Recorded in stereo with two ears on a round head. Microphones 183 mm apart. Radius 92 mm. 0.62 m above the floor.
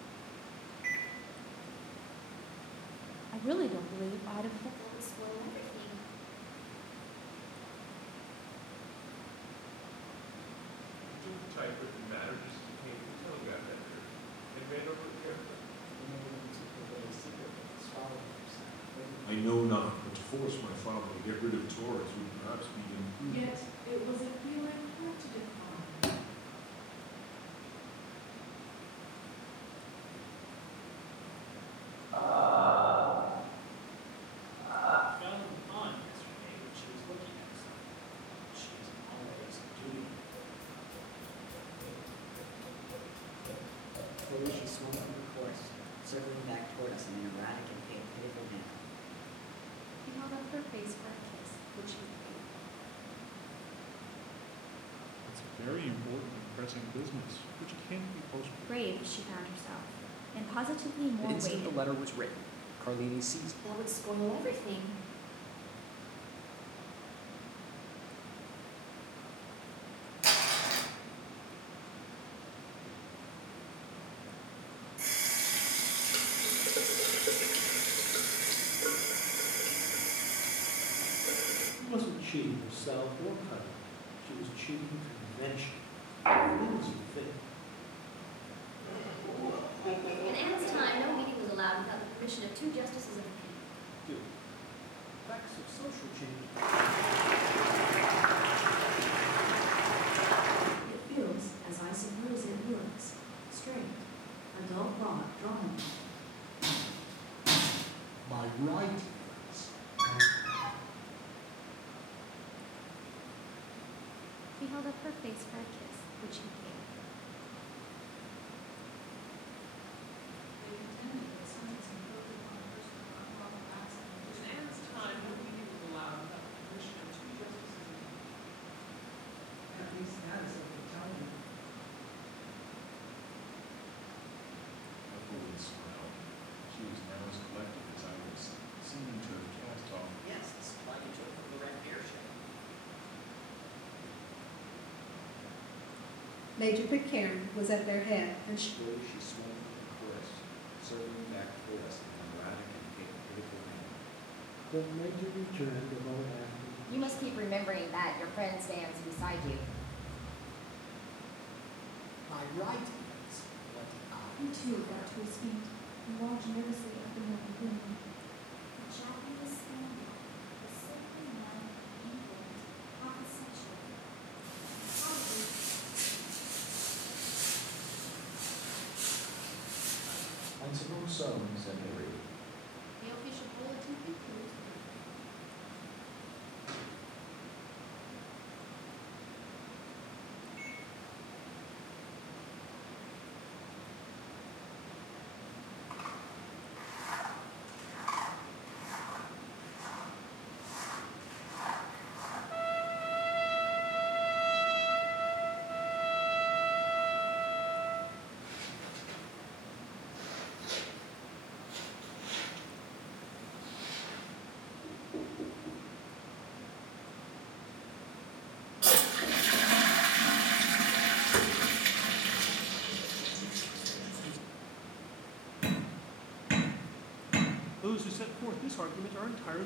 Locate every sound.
0.8 s a microwave: 40° right (ahead or behind), 1.4 m
3.3 s a woman speaking: 5° left (ahead or behind), 0.6 m
4.8 s a woman speaking: 50° left (ahead or behind), 1.0 m
11.1 s a man speaking: 70° right (ahead or behind), 3.5 m
16.0 s a man speaking: 25° right (ahead or behind), 3 m
19.2 s a man speaking: 20° left (ahead or behind), 1.1 m
23.2 s a woman speaking: 50° left (ahead or behind), 2 m
26.0 s a thud: 60° left (ahead or behind), 0.7 m
32.1 s breathing: 50° right (ahead or behind), 1.5 m
35.1 s a man speaking: 35° right (ahead or behind), 4.5 m
40.3 s tapping: 85° left, 3.5 m
44.3 s a man speaking: 65° right (ahead or behind), 1.3 m
50.1 s a woman speaking: 15° right (ahead or behind), 1.0 m
55.3 s a man speaking: 35° right (ahead or behind), 0.7 m
58.7 s a woman speaking: 5° right (ahead or behind), 0.7 m
61.2 s a man speaking: 15° right (ahead or behind), 0.5 m
63.6 s a woman speaking: 15° right (ahead or behind), 1.6 m
70.2 s crumpling: 30° right (ahead or behind), 2.5 m
75.0 s a running tap: 45° right (ahead or behind), 1.4 m
81.8 s a man speaking: 30° left (ahead or behind), 1.3 m
86.2 s a clunk: 25° right (ahead or behind), 0.5 m
88.8 s laughter: 55° left (ahead or behind), 1.8 m
90.3 s a woman speaking: 70° right (ahead or behind), 2 m
94.0 s a man speaking: 15° left (ahead or behind), 0.9 m
96.6 s boiling: 45° right (ahead or behind), 1.2 m
100.9 s a woman speaking: 45° right (ahead or behind), 4 m
105.8 s a rattle: 15° right (ahead or behind), 4 m
108.2 s a man speaking: 30° right (ahead or behind), 0.7 m
110.0 s a bird: 5° left (ahead or behind), 1.9 m
114.6 s a woman speaking: 5° right (ahead or behind), 0.6 m
120.6 s a woman speaking: 80° left, 3 m
124.3 s a woman speaking: 35° right (ahead or behind), 4 m
129.7 s a woman speaking: 65° right (ahead or behind), 2.5 m
135.1 s a man speaking: 10° right (ahead or behind), 1.3 m
140.2 s a man speaking: 75° right (ahead or behind), 3.5 m
146.6 s a woman speaking: 25° left (ahead or behind), 0.8 m
148.8 s a man speaking: 50° left (ahead or behind), 1.0 m
154.7 s a man speaking: 25° left (ahead or behind), 0.9 m
156.9 s a woman speaking: 10° left (ahead or behind), 0.7 m
159.2 s a thud: 25° left (ahead or behind), 1.1 m
162.2 s a man speaking: 20° left (ahead or behind), 1.2 m
164.4 s a woman speaking: 20° right (ahead or behind), 1.7 m
168.8 s a woman speaking: 50° left (ahead or behind), 1.4 m
174.4 s footsteps: 25° right (ahead or behind), 3 m; by 180.5 s 75° right (ahead or behind), 3 m
180.6 s a man speaking: 10° right (ahead or behind), 2.5 m
183.0 s a woman speaking: 40° right (ahead or behind), 1.4 m
186.7 s a gunshot: 15° right (ahead or behind), 0.9 m
190.6 s a microwave: 55° right (ahead or behind), 3.5 m
195.9 s a zipper: 5° left (ahead or behind), 3 m
202.5 s a trumpet: centre (ahead or behind), 0.7 m
208.4 s footsteps: 45° right (ahead or behind), 3.5 m; by 214.3 s 10° right (ahead or behind), 1.7 m
214.8 s knocking: 10° left (ahead or behind), 0.8 m
218.8 s a toilet flushing: 60° right (ahead or behind), 0.5 m
225.6 s hammering: 80° right, 4.5 m
227.8 s a man speaking: 5° left (ahead or behind), 0.6 m